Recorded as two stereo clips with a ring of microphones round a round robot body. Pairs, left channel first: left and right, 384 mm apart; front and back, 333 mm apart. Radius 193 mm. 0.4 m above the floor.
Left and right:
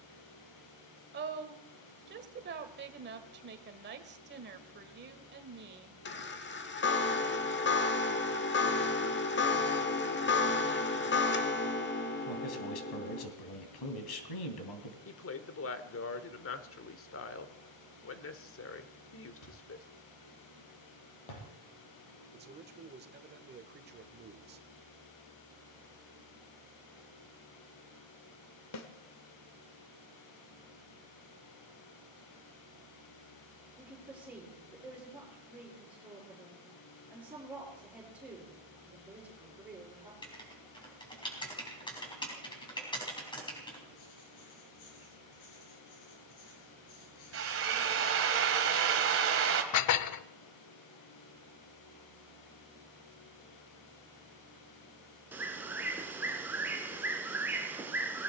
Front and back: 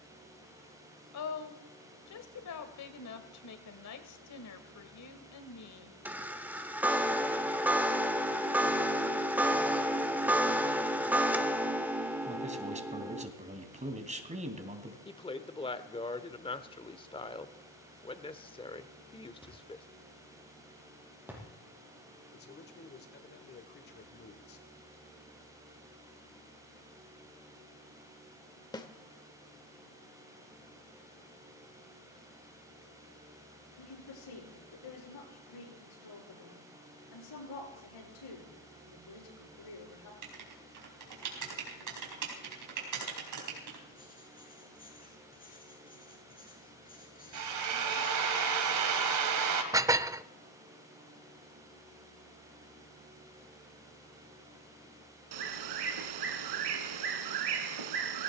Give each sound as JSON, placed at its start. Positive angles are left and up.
{"t": 1.1, "sound": "a woman speaking", "azimuth_deg": -30, "distance_m": 1.5}
{"t": 6.0, "sound": "a chime", "azimuth_deg": 100, "distance_m": 1.2}
{"t": 12.3, "sound": "a man speaking", "azimuth_deg": 115, "distance_m": 2.5}
{"t": 15.1, "sound": "a woman speaking", "azimuth_deg": 65, "distance_m": 1.0}
{"t": 19.4, "sound": "a thud", "azimuth_deg": 95, "distance_m": 7.0}
{"t": 22.3, "sound": "a man speaking", "azimuth_deg": -40, "distance_m": 1.6}
{"t": 28.7, "sound": "a snare drum", "azimuth_deg": 70, "distance_m": 1.3}
{"t": 33.8, "sound": "a woman speaking", "azimuth_deg": -5, "distance_m": 8.0}
{"t": 40.2, "sound": "writing", "azimuth_deg": 165, "distance_m": 4.0}
{"t": 43.9, "sound": "writing", "azimuth_deg": 65, "distance_m": 5.5}
{"t": 47.3, "sound": "a drill", "azimuth_deg": -145, "distance_m": 1.9}
{"t": 49.7, "sound": "dishes clattering", "azimuth_deg": 105, "distance_m": 0.6}
{"t": 55.3, "sound": "a bird", "azimuth_deg": -175, "distance_m": 1.2}